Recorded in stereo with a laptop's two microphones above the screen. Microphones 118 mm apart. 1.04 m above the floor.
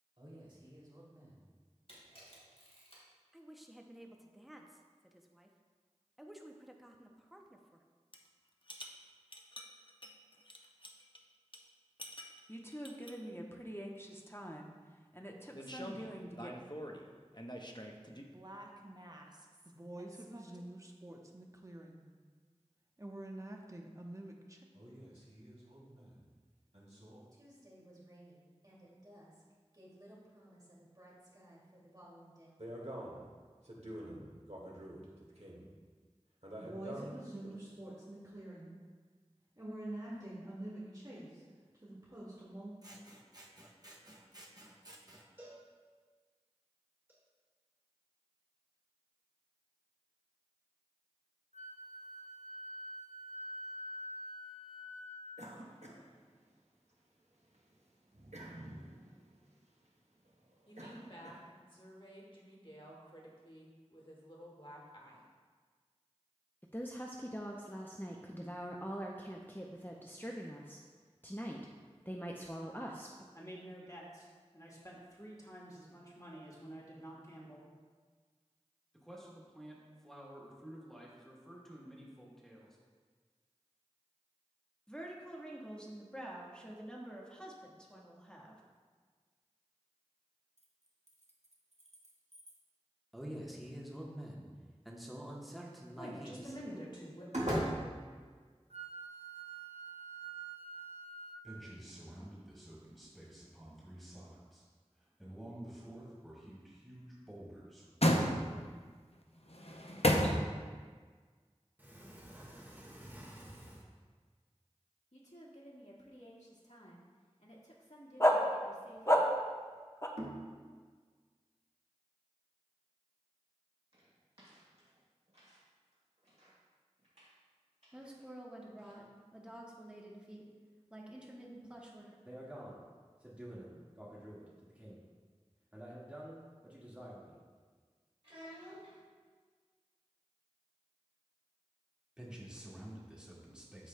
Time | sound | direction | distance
0.2 | a man speaking | 50° right (ahead or behind) | 2.5 m
1.9 | a camera shutter | 55° left (ahead or behind) | 2.5 m
3.3 | a woman speaking | centre (ahead or behind) | 0.5 m
8.1 | a rattle | 45° left (ahead or behind) | 0.6 m
12.5 | a woman speaking | 20° left (ahead or behind) | 0.7 m
15.5 | a man speaking | 40° left (ahead or behind) | 0.8 m
18.3 | a woman speaking | 35° right (ahead or behind) | 0.7 m
19.6 | a woman speaking | 25° right (ahead or behind) | 0.8 m
24.7 | a man speaking | 75° right (ahead or behind) | 2.5 m
27.3 | a woman speaking | 30° right (ahead or behind) | 2 m
32.6 | a man speaking | 65° right (ahead or behind) | 1.6 m
36.5 | a woman speaking | 35° right (ahead or behind) | 1.7 m
42.8 | scissors | 35° right (ahead or behind) | 0.6 m
45.4 | a cowbell | 20° right (ahead or behind) | 3 m
51.5 | a flute | 75° left (ahead or behind) | 0.7 m
55.4 | a cough | 70° right (ahead or behind) | 1.0 m
60.7 | a woman speaking | 45° left (ahead or behind) | 1.3 m
66.6 | a woman speaking | 20° left (ahead or behind) | 0.5 m
73.3 | a man speaking | 30° left (ahead or behind) | 1.0 m
78.9 | a man speaking | 5° left (ahead or behind) | 1.1 m
84.9 | a woman speaking | 10° left (ahead or behind) | 1.4 m
90.6 | keys jangling | 70° right (ahead or behind) | 0.8 m
93.1 | a man speaking | centre (ahead or behind) | 0.8 m
95.9 | a woman speaking | 40° left (ahead or behind) | 2.5 m
97.3 | a door slam | 75° right (ahead or behind) | 1.6 m
98.7 | a flute | 65° right (ahead or behind) | 0.8 m
101.4 | a man speaking | 5° right (ahead or behind) | 1.6 m
108.0 | a door slam | 60° left (ahead or behind) | 0.5 m
111.8 | a sliding door | 15° right (ahead or behind) | 1.5 m
115.1 | a woman speaking | 80° left | 1.5 m
118.2 | a dog barking | 25° left (ahead or behind) | 0.7 m
120.2 | knocking | 65° right (ahead or behind) | 1.5 m
123.9 | footsteps | 55° right (ahead or behind) | 2.5 m
127.9 | a woman speaking | 10° right (ahead or behind) | 0.9 m
132.2 | a man speaking | 10° right (ahead or behind) | 1.6 m
138.2 | a child speaking | 60° right (ahead or behind) | 2 m
142.2 | a man speaking | 5° right (ahead or behind) | 1.8 m